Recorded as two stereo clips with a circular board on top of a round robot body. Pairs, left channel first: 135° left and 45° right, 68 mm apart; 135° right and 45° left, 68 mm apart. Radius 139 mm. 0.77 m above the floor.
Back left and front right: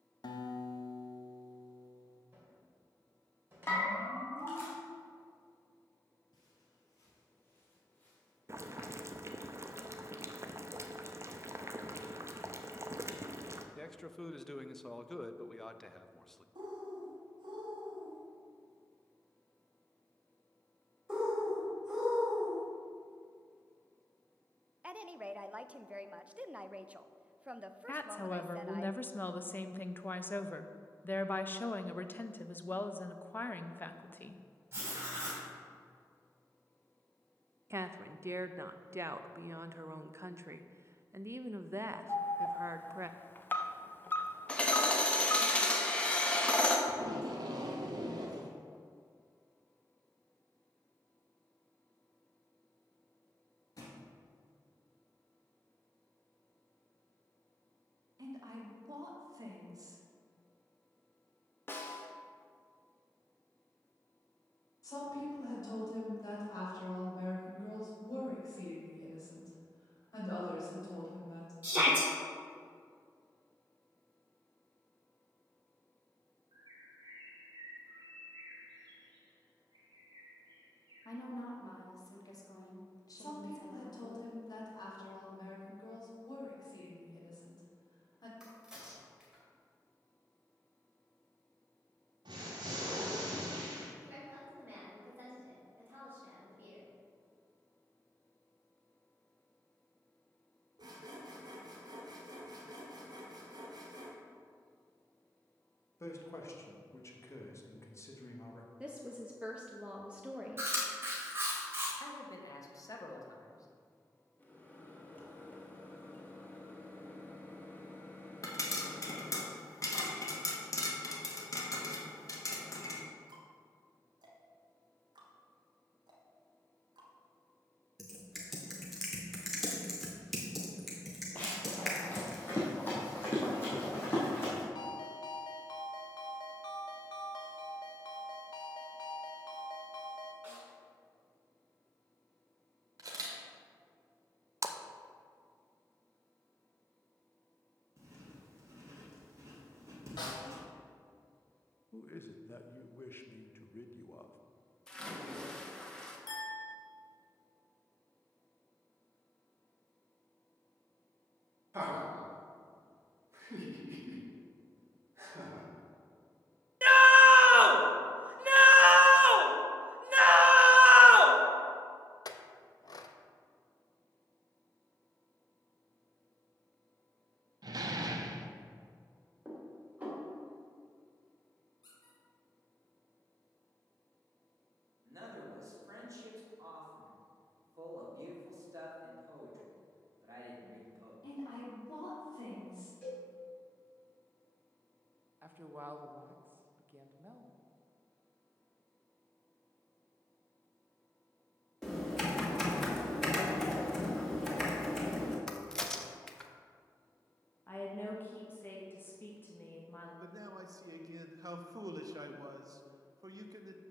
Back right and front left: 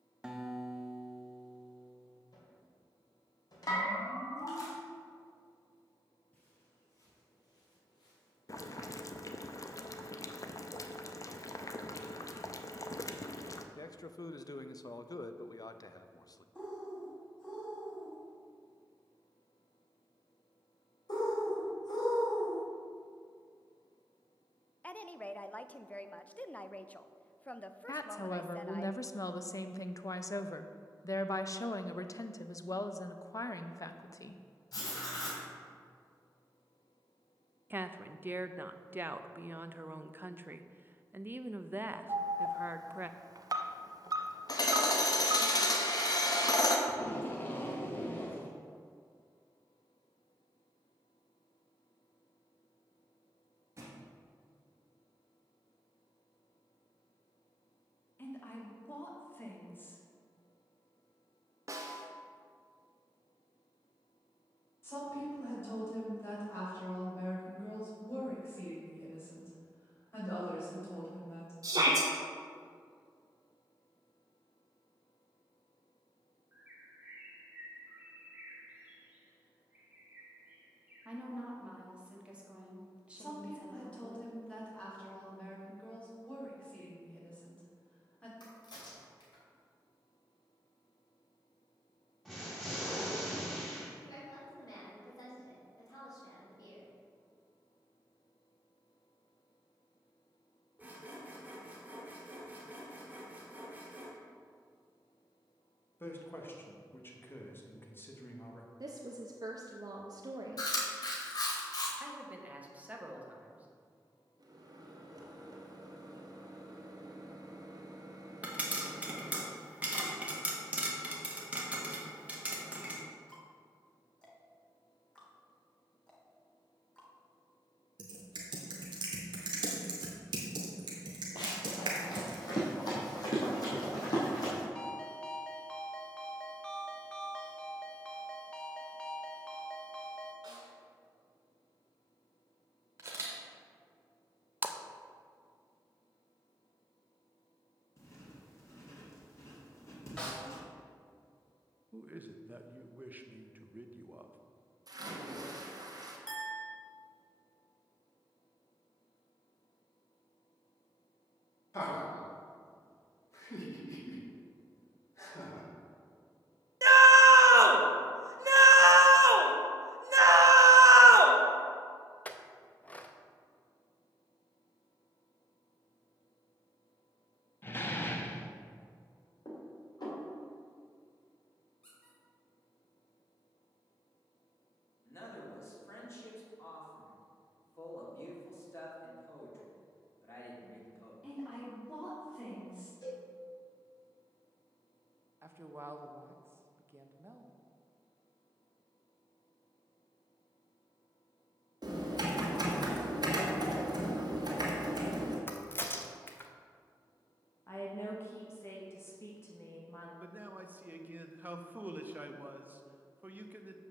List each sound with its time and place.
0.2 s a guitar: 125° left, 0.8 m
2.3 s a cupboard door: 105° right, 2 m
3.7 s a bell: 170° right, 2 m
6.3 s footsteps: 155° left, 1.2 m; by 8.9 s 145° right, 2.5 m
8.5 s boiling: 95° right, 0.5 m
13.8 s a man speaking: 140° right, 0.6 m
16.6 s a bird: 55° right, 1.6 m
21.1 s a bird: 125° right, 3 m
24.8 s a woman speaking: 95° right, 0.5 m
27.9 s a woman speaking: 165° right, 0.6 m
34.7 s writing: 100° right, 3 m
37.7 s a woman speaking: 5° right, 0.6 m
42.1 s an alarm: 75° left, 0.5 m
44.5 s hammering: 150° right, 1.1 m
46.9 s tape being pulled: 70° right, 0.6 m
53.8 s a thud: 100° left, 1.5 m
58.2 s a woman speaking: 75° right, 1.6 m
61.7 s a snare drum: 80° left, 1.4 m
64.8 s a woman speaking: 170° left, 3.5 m
71.6 s a shout: 20° left, 1.0 m
76.5 s a bird: 25° right, 1.2 m
81.0 s a woman speaking: 120° left, 2 m
83.2 s a woman speaking: 150° left, 2.5 m
88.4 s a crack: 130° right, 2.5 m
92.2 s an explosion: 50° right, 1.7 m
94.0 s a woman speaking: 105° right, 2.5 m
100.8 s sawing: 25° right, 1.4 m
106.0 s a man speaking: 175° left, 1.5 m
108.8 s a woman speaking: 30° left, 0.8 m
110.6 s chewing: 100° right, 1.3 m
112.0 s a man speaking: 110° left, 1.4 m
114.4 s a microwave: 70° left, 1.5 m
118.4 s a pop: 110° left, 1.7 m
123.3 s ticking: 55° right, 1.2 m
128.0 s typing on a keyboard: 45° left, 0.6 m
131.3 s running footsteps: 155° right, 1.5 m; by 134.6 s 165° right, 3.5 m
134.8 s a ringtone: 150° left, 0.6 m
140.4 s a snare drum: 25° left, 1.7 m
143.0 s a camera shutter: 10° right, 0.8 m
144.6 s a splash: 15° right, 0.8 m
148.0 s writing: 90° right, 2.5 m
150.2 s a snare drum: 150° left, 1.8 m
151.9 s a man speaking: 100° left, 0.8 m
154.9 s a splash: 55° left, 1.4 m
156.3 s a clink: 145° left, 3.5 m
161.7 s laughter: 95° right, 2.5 m
166.8 s a scream: 20° left, 1.1 m
172.2 s a clink: 155° left, 0.7 m
177.6 s a door slam: 75° right, 0.6 m
179.4 s dishes clattering: 115° right, 2.5 m
181.8 s a squeak: 150° left, 2.5 m
185.1 s a man speaking: 85° right, 2.5 m
191.2 s a woman speaking: 140° left, 3 m
193.0 s a cowbell: 155° right, 3.5 m
195.4 s a woman speaking: 5° left, 0.9 m
201.8 s typing on a keyboard: 50° left, 1.7 m
205.5 s a crack: 150° right, 1.0 m
207.7 s a woman speaking: 175° right, 1.5 m
210.2 s a man speaking: 20° right, 0.9 m